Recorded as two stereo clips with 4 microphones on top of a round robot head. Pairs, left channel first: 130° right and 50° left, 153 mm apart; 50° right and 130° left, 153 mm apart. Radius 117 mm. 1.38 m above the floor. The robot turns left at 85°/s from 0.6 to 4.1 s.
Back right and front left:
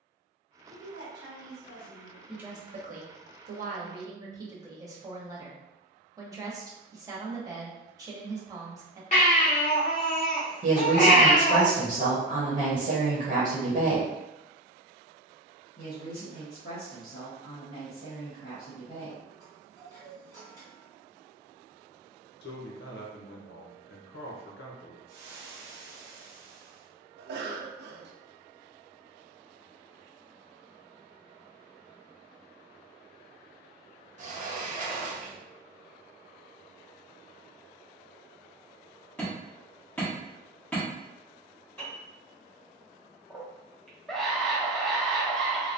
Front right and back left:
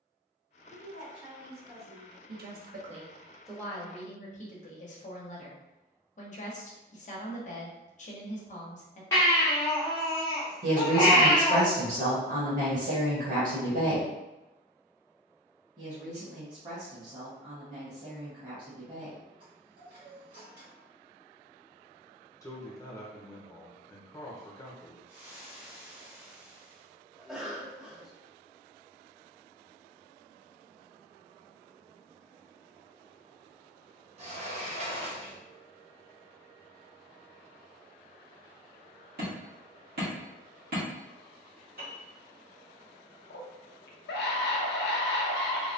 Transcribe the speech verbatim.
He dressed quickly, the while reading repeatedly his foreign letter. When dressed, he sat on the bed, chin in his palms, and He has recently expressed himself on the Mangasarian crabs in debate. He has recently expressed himself on the Mangasarian crabs in debate. 终于他 laughing went off, and Carl forgot the letter.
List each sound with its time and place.
0.7 s a woman speaking: 110° left, 1.8 m; by 2.2 s 15° right, 1.8 m
2.3 s a woman speaking: 140° left, 1.0 m; by 9.0 s 15° right, 1.0 m
9.1 s a baby crying: 115° right, 0.6 m
10.6 s a woman speaking: 100° left, 1.0 m
15.8 s a woman speaking: 170° right, 1.3 m
19.4 s a chime: 160° left, 1.8 m
22.4 s a man speaking: 125° right, 0.6 m
25.1 s frying: 50° left, 0.6 m
27.2 s a cough: 40° left, 0.5 m
34.2 s a sliding door: 85° left, 0.8 m
39.2 s hammering: 150° left, 1.5 m
41.8 s a piano: 155° left, 1.6 m
43.3 s a scream: 40° right, 0.7 m